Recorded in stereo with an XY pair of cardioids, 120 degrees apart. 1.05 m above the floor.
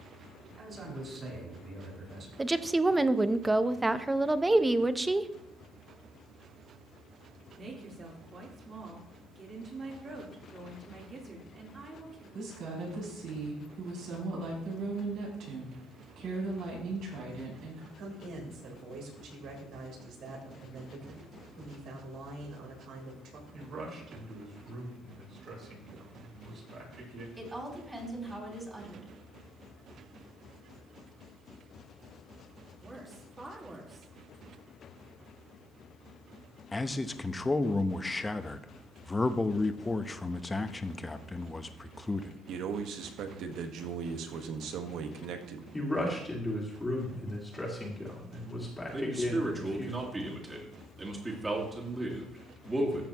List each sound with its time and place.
0.6 s a man speaking: 35° right, 4.5 m
2.4 s a woman speaking: 10° right, 0.6 m
7.6 s a woman speaking: 45° right, 3.5 m
12.3 s a woman speaking: 65° right, 6 m
18.0 s a woman speaking: 70° right, 3.5 m
23.5 s a man speaking: 50° right, 4 m
27.4 s a woman speaking: 15° right, 3 m
32.8 s a woman speaking: 20° right, 1.8 m
36.7 s a man speaking: 15° left, 0.8 m
42.5 s a man speaking: 70° right, 1.3 m
45.7 s a man speaking: 15° left, 2 m
48.9 s a man speaking: 20° right, 2.5 m